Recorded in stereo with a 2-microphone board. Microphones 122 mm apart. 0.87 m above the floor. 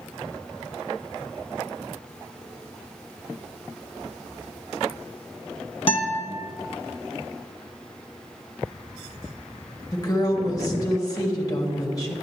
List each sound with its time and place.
5.9 s a guitar: 50° left (ahead or behind), 1.2 m
9.9 s a woman speaking: 30° left (ahead or behind), 1.7 m